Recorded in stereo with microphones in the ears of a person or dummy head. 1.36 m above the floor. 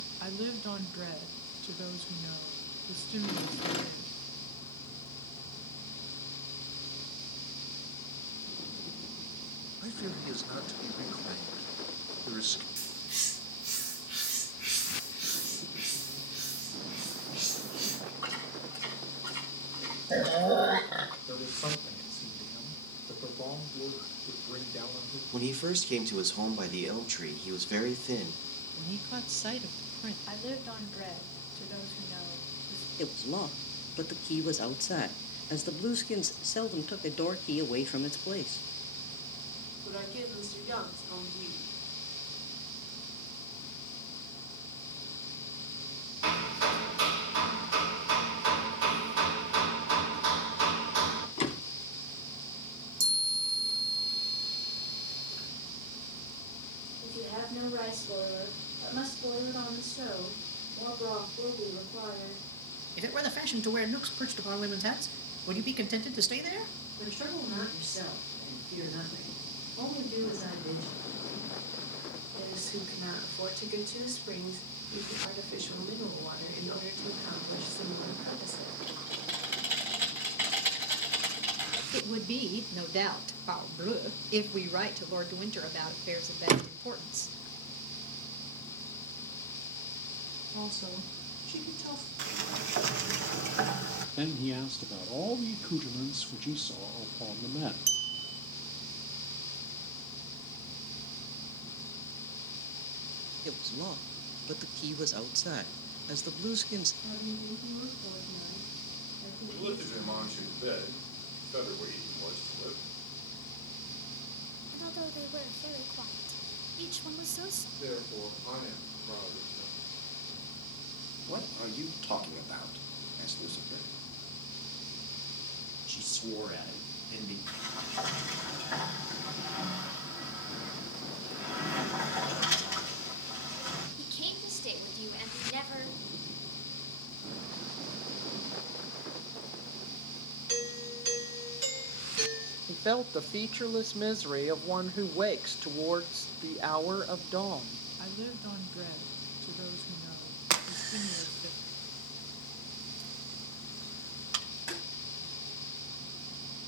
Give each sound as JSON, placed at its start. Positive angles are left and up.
{"t": 0.2, "sound": "a woman speaking", "side_deg": -70, "distance_m": 1.0}
{"t": 3.2, "sound": "a rattle", "side_deg": 35, "distance_m": 0.6}
{"t": 9.8, "sound": "a man speaking", "side_deg": -65, "distance_m": 0.9}
{"t": 12.8, "sound": "a bird", "side_deg": -70, "distance_m": 2.0}
{"t": 18.2, "sound": "chewing", "side_deg": -15, "distance_m": 1.6}
{"t": 21.3, "sound": "a man speaking", "side_deg": 15, "distance_m": 2.0}
{"t": 25.3, "sound": "a man speaking", "side_deg": -50, "distance_m": 1.1}
{"t": 28.8, "sound": "a woman speaking", "side_deg": -40, "distance_m": 0.7}
{"t": 30.3, "sound": "a woman speaking", "side_deg": 0, "distance_m": 2.0}
{"t": 33.0, "sound": "a woman speaking", "side_deg": 40, "distance_m": 0.6}
{"t": 39.9, "sound": "a woman speaking", "side_deg": -50, "distance_m": 4.5}
{"t": 46.2, "sound": "hammering", "side_deg": -65, "distance_m": 1.4}
{"t": 51.4, "sound": "a door slam", "side_deg": 35, "distance_m": 1.5}
{"t": 53.0, "sound": "a chime", "side_deg": -75, "distance_m": 3.0}
{"t": 57.0, "sound": "a woman speaking", "side_deg": -55, "distance_m": 4.5}
{"t": 63.0, "sound": "a man speaking", "side_deg": -60, "distance_m": 1.5}
{"t": 67.0, "sound": "a woman speaking", "side_deg": -55, "distance_m": 3.5}
{"t": 72.4, "sound": "a woman speaking", "side_deg": -85, "distance_m": 5.0}
{"t": 78.8, "sound": "typing on a keyboard", "side_deg": -10, "distance_m": 2.5}
{"t": 81.9, "sound": "a woman speaking", "side_deg": -50, "distance_m": 1.2}
{"t": 86.5, "sound": "a door slam", "side_deg": -40, "distance_m": 0.5}
{"t": 90.5, "sound": "a woman speaking", "side_deg": -75, "distance_m": 1.7}
{"t": 92.2, "sound": "a sliding door", "side_deg": -60, "distance_m": 0.6}
{"t": 94.2, "sound": "a man speaking", "side_deg": -5, "distance_m": 0.6}
{"t": 97.9, "sound": "a clink", "side_deg": -60, "distance_m": 0.8}
{"t": 103.5, "sound": "a woman speaking", "side_deg": -50, "distance_m": 0.6}
{"t": 107.0, "sound": "a woman speaking", "side_deg": -65, "distance_m": 2.5}
{"t": 109.5, "sound": "a man speaking", "side_deg": -40, "distance_m": 5.0}
{"t": 114.7, "sound": "a woman speaking", "side_deg": -80, "distance_m": 0.9}
{"t": 117.8, "sound": "a man speaking", "side_deg": -80, "distance_m": 4.0}
{"t": 121.3, "sound": "a man speaking", "side_deg": -40, "distance_m": 2.0}
{"t": 125.9, "sound": "a man speaking", "side_deg": -85, "distance_m": 5.5}
{"t": 127.5, "sound": "a sliding door", "side_deg": -10, "distance_m": 2.5}
{"t": 134.0, "sound": "a woman speaking", "side_deg": -55, "distance_m": 2.5}
{"t": 140.5, "sound": "a doorbell", "side_deg": -70, "distance_m": 2.5}
{"t": 142.7, "sound": "a woman speaking", "side_deg": -25, "distance_m": 0.5}
{"t": 148.0, "sound": "a woman speaking", "side_deg": -85, "distance_m": 0.6}
{"t": 150.5, "sound": "a crack", "side_deg": -65, "distance_m": 0.7}
{"t": 154.7, "sound": "boiling", "side_deg": -75, "distance_m": 7.0}